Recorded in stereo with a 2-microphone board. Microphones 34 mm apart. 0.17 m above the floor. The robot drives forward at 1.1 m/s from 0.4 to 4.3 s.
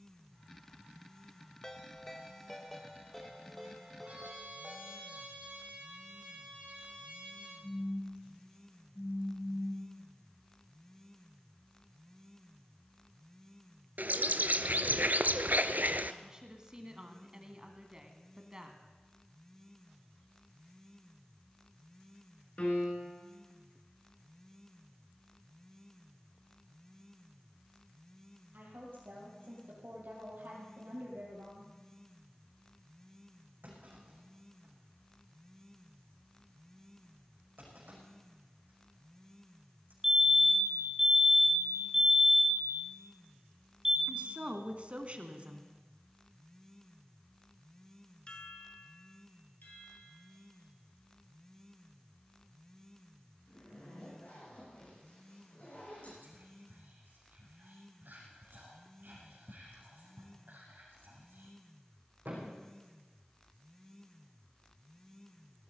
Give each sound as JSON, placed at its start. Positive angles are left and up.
{"t": 1.6, "sound": "a ringtone", "side_deg": 15, "distance_m": 1.0}
{"t": 4.0, "sound": "a trumpet", "side_deg": -55, "distance_m": 5.0}
{"t": 7.6, "sound": "a phone buzzing", "side_deg": 40, "distance_m": 4.5}
{"t": 14.0, "sound": "a bird", "side_deg": -65, "distance_m": 0.6}
{"t": 16.2, "sound": "a woman speaking", "side_deg": -25, "distance_m": 1.5}
{"t": 22.6, "sound": "a piano", "side_deg": 40, "distance_m": 2.5}
{"t": 28.5, "sound": "a woman speaking", "side_deg": -75, "distance_m": 5.5}
{"t": 33.6, "sound": "a clunk", "side_deg": -65, "distance_m": 6.5}
{"t": 40.0, "sound": "a fire alarm", "side_deg": -15, "distance_m": 3.5}
{"t": 44.1, "sound": "a woman speaking", "side_deg": -40, "distance_m": 1.3}
{"t": 48.3, "sound": "a chime", "side_deg": 30, "distance_m": 1.0}
{"t": 49.6, "sound": "a chime", "side_deg": 70, "distance_m": 4.0}
{"t": 53.5, "sound": "a zipper", "side_deg": 50, "distance_m": 9.5}
{"t": 56.2, "sound": "whispering", "side_deg": -75, "distance_m": 5.0}
{"t": 62.2, "sound": "a thud", "side_deg": -80, "distance_m": 5.0}